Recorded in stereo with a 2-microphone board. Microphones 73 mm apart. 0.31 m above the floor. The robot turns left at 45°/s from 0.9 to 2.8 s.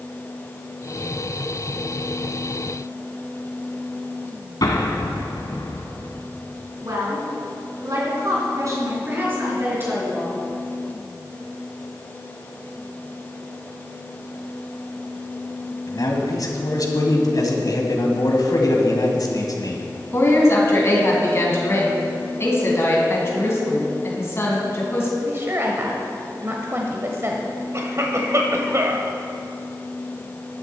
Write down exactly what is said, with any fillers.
Well, like a pot brushing my... Perhaps I'd better tell you all. Now the piece of words put it as if they had been on board a frigate of the United States Navy. Four years after Ahab began to reign, Asa died at Jerusalem, and his son Jehoshaphat... Be sure I have. Not twenty, but seven.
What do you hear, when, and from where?
4.6 s an explosion: 65° left (ahead or behind), 1.5 m
6.8 s a woman speaking: 50° right (ahead or behind), 3.5 m
9.1 s a woman speaking: 30° right (ahead or behind), 4.5 m
15.9 s a man speaking: 60° left (ahead or behind), 1.9 m
20.1 s a woman speaking: 40° left (ahead or behind), 3 m
25.2 s a woman speaking: 35° right (ahead or behind), 1.1 m
27.7 s a cough: 40° right (ahead or behind), 1.5 m